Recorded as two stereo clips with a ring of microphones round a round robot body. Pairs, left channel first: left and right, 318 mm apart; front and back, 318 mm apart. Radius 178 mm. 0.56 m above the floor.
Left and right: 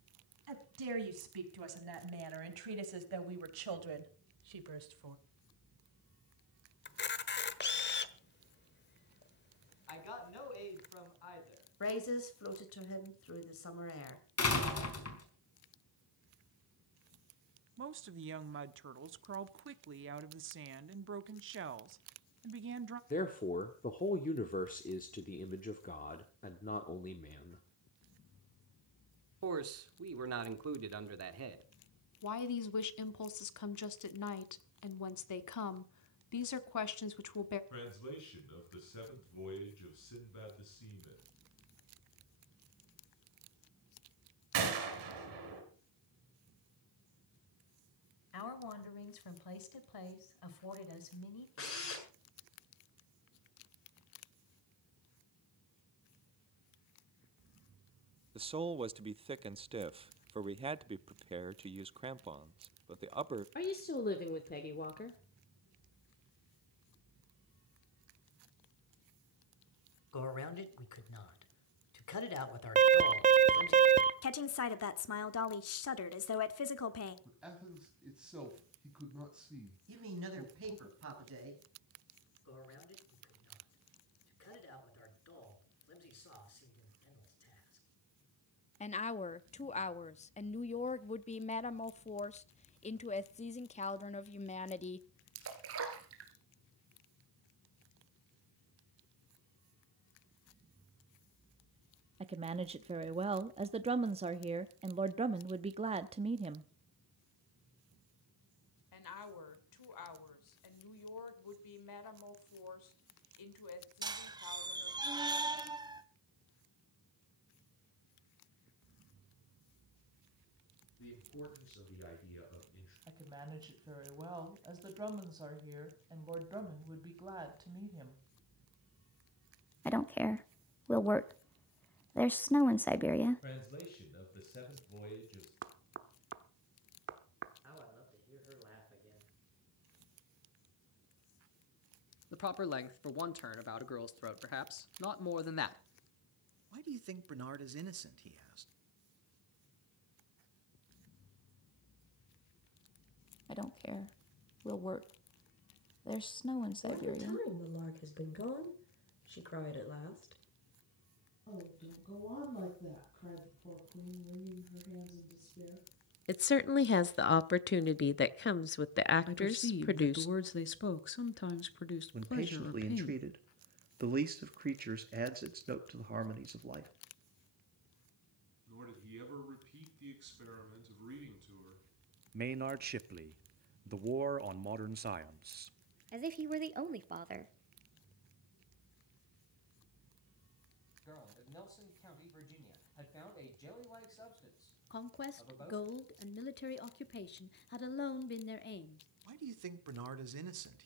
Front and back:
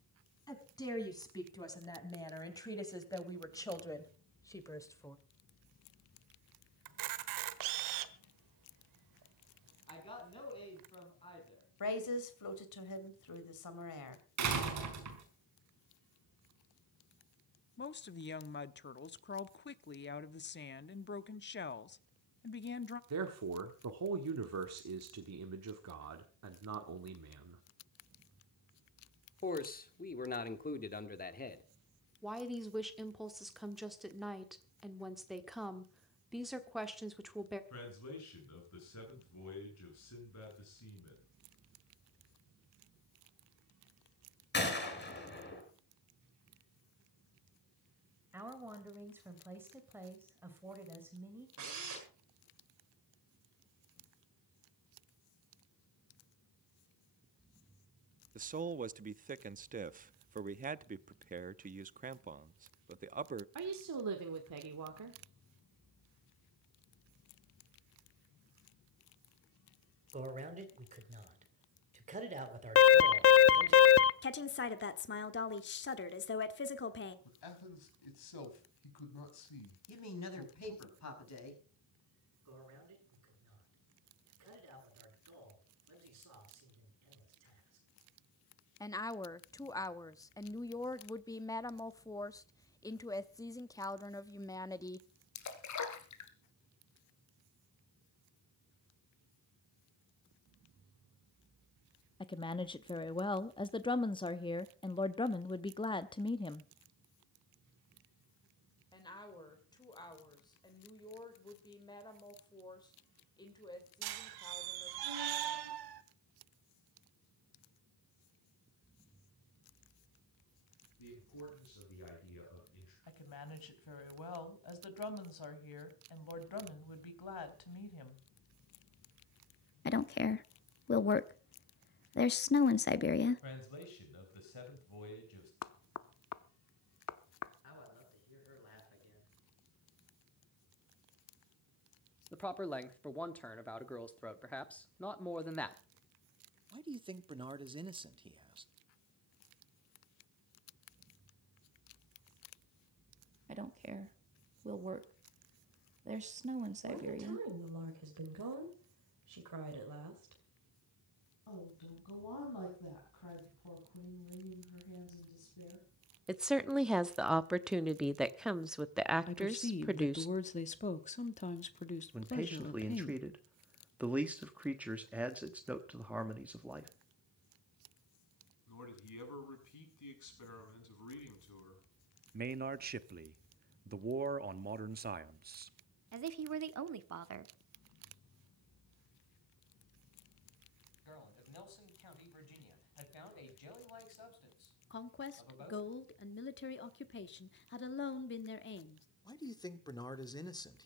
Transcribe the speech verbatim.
How dare you speak to us in that manner and treat us as though we were children, she burst forth. I got no aid from either. Phrases floated to him through the summer air. Most of the young mud turtles crawled quickly out of the sand and broken shells and began dry- Therefore, the whole universe is to the image of God, and not only man. Of course, we were not included under that head. Why these wish impulses come just at night, and whence they come, these are questions which will bear... Translation of the Seventh Voyage of Sinbad the Seaman. Our wanderings from place to place afforded us many... The sole was to be thick and stiff, for we had to be prepared to use crampons, but the upper... Are you still living with Peggy Walker? Go around it, we could not. To cut it out with our doll... Catching sight of that smile, Dolly shuddered as though at physical pain. But Athens itself he could not see. Give me another paper, Papa Day. Go around it, we could not. To cut it out with our doll, Lindsay saw seemed an endless task. An hour, two hours, and New York would be metamorphosed into a seething cauldron of humanity. I could manage it very well, as the Drummonds are here, and Lord Drummond would be glad to meet him. An hour, two hours, and New York would be metamorphosed into a seething cauldron of humanity. The importance of the idea of interest. I can manage it very well, as the Drummonds are here, and Lord Drummond would be glad to meet him. I don't care. We'll work. There's snow in Siberia. Translation of the Seventh Voyage of... Oh, I'd love to hear her laugh again. The proper length for one turn about a girl's throat, perhaps. Not more than that. Why do you think Bernard is innocent, he asked. I don't care. We'll work. There's snow in Siberia. What time the lark has been gone, she cried at last. Oh, don't go on like that, cried the poor queen, wringing her hands in despair. It certainly has the opportunity that comes with the actors produced. The words they spoke sometimes produced when patiently entreated. The least of creatures adds its note to the harmonies of life. Nor did he ever repeat the experiment of reading to her. Maynard Shipley, The War on Modern Science. As if he were the only father. Garland of Nelson County, Virginia, had found a jelly-like substance. Conquest, gold, and military occupation had alone been their aims. Why do you think Bernard is innocent?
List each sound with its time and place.
0.5 s a woman speaking: 80° right, 5 m
6.8 s a camera shutter: 150° left, 1.2 m
9.9 s a man speaking: 75° left, 5 m
11.8 s a woman speaking: 35° left, 2.5 m
14.4 s a door slam: 135° left, 5 m
17.8 s a woman speaking: 50° right, 0.9 m
23.1 s a man speaking: 150° left, 1.5 m
29.4 s a man speaking: 60° right, 1.8 m
32.2 s a woman speaking: 90° left, 1.4 m
37.7 s a man speaking: 50° left, 8 m
44.5 s a gunshot: 60° right, 6.5 m
48.3 s a woman speaking: 95° left, 3 m
51.6 s a drill: 140° left, 8.5 m
58.4 s a man speaking: 145° right, 0.7 m
63.5 s a woman speaking: 150° left, 1.8 m
70.1 s a man speaking: 115° left, 2.5 m
72.8 s an alarm: 30° right, 0.7 m
74.2 s a woman speaking: 55° left, 1.3 m
77.2 s a man speaking: 5° right, 4 m
79.9 s a man speaking: 35° right, 5.5 m
82.5 s a man speaking: 130° left, 9 m
88.8 s a woman speaking: 60° left, 0.6 m
95.3 s a splash: 35° right, 2 m
102.2 s a woman speaking: 50° right, 0.7 m
108.9 s a woman speaking: 80° left, 3 m
114.0 s a squeak: 170° right, 1.4 m
121.0 s a man speaking: 35° left, 7.5 m
123.1 s a woman speaking: 10° right, 3.5 m
129.8 s a woman speaking: 10° left, 0.7 m
133.4 s a man speaking: 25° left, 3 m
135.6 s knocking: 35° right, 0.9 m
137.6 s a man speaking: 5° right, 9.5 m
142.3 s a man speaking: 85° left, 0.9 m
146.7 s a man speaking: 110° right, 1.1 m
153.5 s a woman speaking: 145° left, 1.1 m
156.8 s a woman speaking: 145° left, 2.5 m
161.5 s a woman speaking: 20° left, 7 m
166.3 s a woman speaking: 95° left, 0.7 m
169.3 s a woman speaking: 60° left, 0.9 m
172.1 s a man speaking: 100° right, 1.3 m
178.7 s a man speaking: 30° right, 7 m
182.3 s a man speaking: 135° right, 0.9 m
186.1 s a woman speaking: 150° right, 1.2 m
191.1 s a man speaking: 10° left, 5 m
194.9 s a woman speaking: 45° left, 1.1 m
199.2 s a man speaking: 75° right, 1.7 m